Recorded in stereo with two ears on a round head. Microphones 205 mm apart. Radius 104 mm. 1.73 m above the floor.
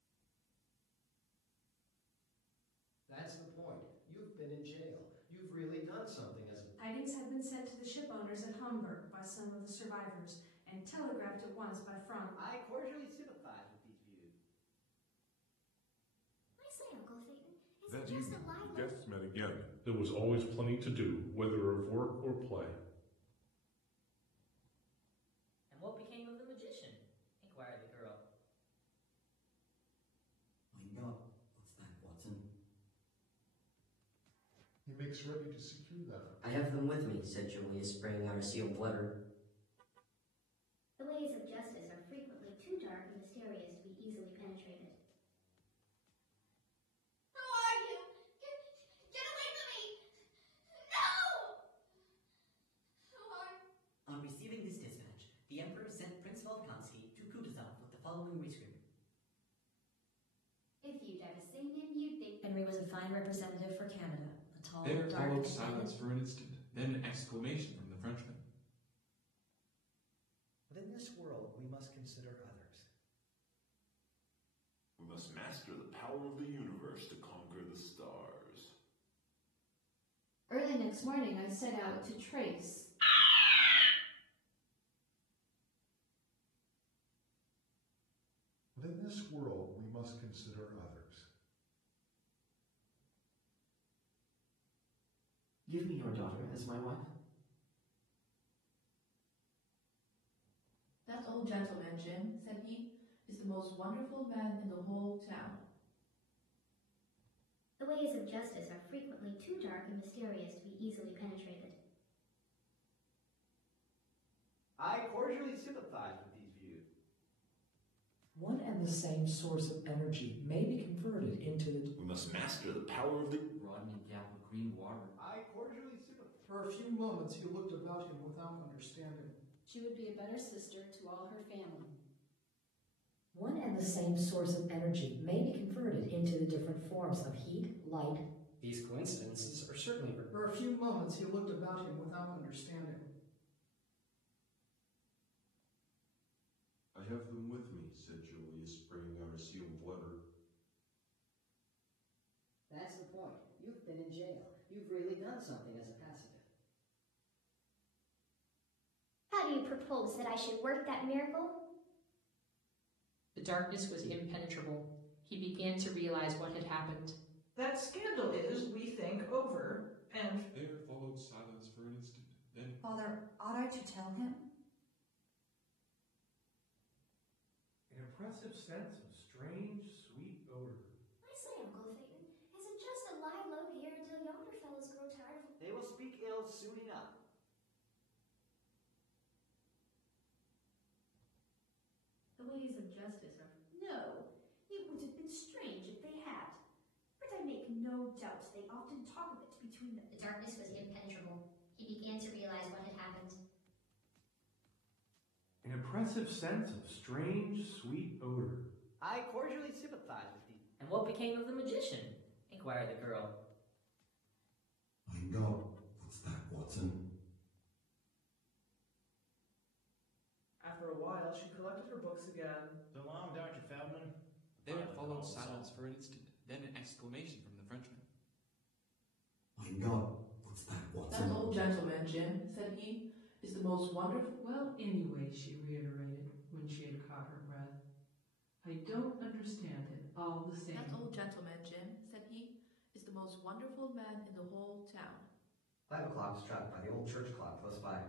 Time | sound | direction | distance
3.1 | a man speaking | 80° left | 1.5 m
6.8 | a woman speaking | 70° left (ahead or behind) | 1.5 m
12.4 | a man speaking | 15° right (ahead or behind) | 2 m
16.6 | a woman speaking | 60° left (ahead or behind) | 0.8 m
17.9 | a man speaking | 70° left (ahead or behind) | 0.5 m
19.9 | a man speaking | centre (ahead or behind) | 0.8 m
25.7 | a man speaking | 5° left (ahead or behind) | 1.3 m
30.7 | a man speaking | 20° left (ahead or behind) | 1.1 m
34.9 | a man speaking | 35° right (ahead or behind) | 0.7 m
36.4 | a man speaking | centre (ahead or behind) | 2 m
41.0 | a woman speaking | 10° left (ahead or behind) | 1.8 m
47.4 | a shout | 10° right (ahead or behind) | 2.0 m
54.1 | a man speaking | 40° left (ahead or behind) | 1.2 m
60.8 | a woman speaking | 20° right (ahead or behind) | 1.5 m
62.4 | a woman speaking | 65° left (ahead or behind) | 0.9 m
64.8 | a man speaking | 5° right (ahead or behind) | 0.9 m
70.7 | a man speaking | 40° right (ahead or behind) | 0.6 m
75.0 | a man speaking | 5° left (ahead or behind) | 0.8 m
80.5 | a woman speaking | 20° left (ahead or behind) | 0.6 m
83.0 | a fire alarm | 20° left (ahead or behind) | 1.5 m
88.8 | a man speaking | 60° right (ahead or behind) | 0.6 m
95.7 | a man speaking | 20° right (ahead or behind) | 1.8 m
101.1 | a woman speaking | 50° left (ahead or behind) | 1.5 m
107.8 | a woman speaking | 55° left (ahead or behind) | 1.1 m
114.8 | a man speaking | 10° left (ahead or behind) | 1.8 m
118.3 | a woman speaking | 30° left (ahead or behind) | 1.0 m
122.0 | a man speaking | 30° right (ahead or behind) | 0.6 m
123.5 | a man speaking | 60° left (ahead or behind) | 1.4 m
125.2 | a man speaking | 15° left (ahead or behind) | 1.0 m
126.5 | a woman speaking | 35° right (ahead or behind) | 1.4 m
129.7 | a woman speaking | 25° left (ahead or behind) | 0.8 m
133.3 | a woman speaking | centre (ahead or behind) | 1.4 m
138.6 | a man speaking | 30° right (ahead or behind) | 0.7 m
140.3 | a woman speaking | 55° left (ahead or behind) | 0.7 m
146.9 | a man speaking | 25° left (ahead or behind) | 1.4 m
152.7 | a man speaking | 30° right (ahead or behind) | 1.0 m
159.3 | a woman speaking | 5° left (ahead or behind) | 1.0 m
163.4 | a woman speaking | 20° right (ahead or behind) | 0.6 m
167.6 | a woman speaking | centre (ahead or behind) | 1.6 m
170.5 | a man speaking | 30° right (ahead or behind) | 0.9 m
172.8 | a woman speaking | 15° right (ahead or behind) | 0.9 m
177.9 | a man speaking | 35° right (ahead or behind) | 1.9 m
181.2 | a woman speaking | 10° left (ahead or behind) | 1.8 m
185.6 | a man speaking | 25° right (ahead or behind) | 0.6 m
192.4 | a woman speaking | 60° left (ahead or behind) | 1.7 m
193.7 | a woman speaking | 5° left (ahead or behind) | 2.5 m
200.1 | a woman speaking | 60° left (ahead or behind) | 2 m
205.6 | a man speaking | 10° left (ahead or behind) | 0.6 m
209.0 | a man speaking | 5° right (ahead or behind) | 0.7 m
210.8 | a man speaking | centre (ahead or behind) | 1.0 m
215.1 | a man speaking | 70° left (ahead or behind) | 1.8 m
220.6 | a woman speaking | 35° left (ahead or behind) | 1.0 m
222.9 | a man speaking | 5° left (ahead or behind) | 0.8 m
224.7 | a man speaking | centre (ahead or behind) | 0.6 m
229.6 | a man speaking | 25° left (ahead or behind) | 1.4 m
231.1 | a woman speaking | centre (ahead or behind) | 1.0 m
234.4 | a woman speaking | 15° right (ahead or behind) | 1.7 m
240.7 | a woman speaking | 60° left (ahead or behind) | 0.6 m
245.9 | a man speaking | 20° left (ahead or behind) | 2 m